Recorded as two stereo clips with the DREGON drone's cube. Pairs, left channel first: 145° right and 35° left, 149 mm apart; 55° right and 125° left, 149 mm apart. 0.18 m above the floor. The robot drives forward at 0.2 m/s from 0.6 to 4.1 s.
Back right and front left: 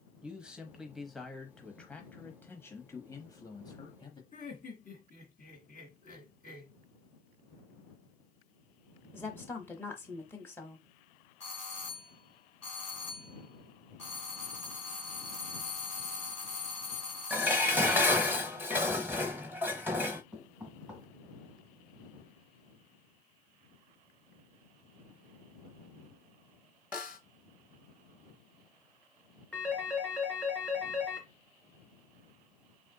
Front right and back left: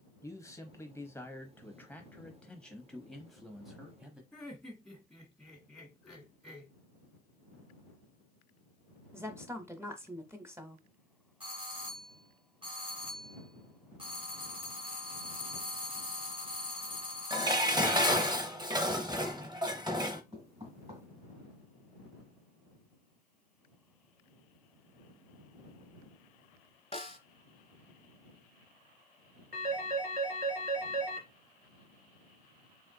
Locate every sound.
0.2 s a man speaking: 40° right, 1.0 m; by 4.2 s 155° right, 1.0 m
4.3 s laughter: 145° right, 2 m
9.1 s a woman speaking: 165° left, 1.2 m
11.4 s a doorbell: 135° left, 2.0 m
17.3 s dishes clattering: 95° left, 0.9 m
20.3 s knocking: 115° left, 1.7 m
26.9 s a snare drum: 40° right, 1.1 m
29.5 s a phone ringing: 130° left, 2 m